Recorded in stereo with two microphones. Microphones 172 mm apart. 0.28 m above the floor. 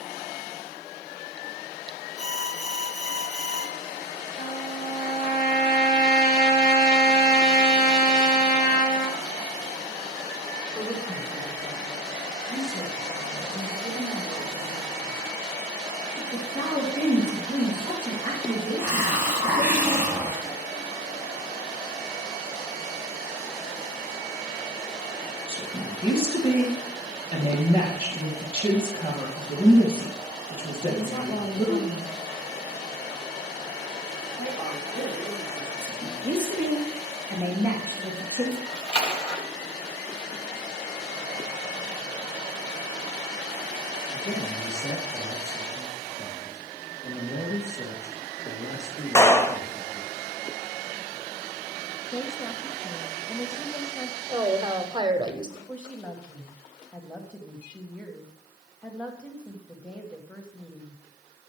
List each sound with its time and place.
2.2 s an alarm: 45° left (ahead or behind), 5.5 m
4.4 s a trumpet: 60° left (ahead or behind), 1.7 m
10.8 s a woman speaking: 5° left (ahead or behind), 4.5 m
16.2 s a woman speaking: 15° left (ahead or behind), 5 m
18.8 s a hiss: 15° right (ahead or behind), 3 m
25.5 s a woman speaking: 30° left (ahead or behind), 4.5 m
30.9 s a woman speaking: 30° left (ahead or behind), 4 m
34.4 s a woman speaking: 20° right (ahead or behind), 6 m
35.8 s a woman speaking: 10° right (ahead or behind), 4 m
38.7 s a splash: 35° left (ahead or behind), 2 m
44.1 s a man speaking: 65° left (ahead or behind), 3.5 m
49.1 s a clap: 15° left (ahead or behind), 0.7 m
52.1 s a woman speaking: 20° left (ahead or behind), 1.0 m
54.3 s a woman speaking: 25° right (ahead or behind), 1.0 m
55.7 s a woman speaking: 5° left (ahead or behind), 1.5 m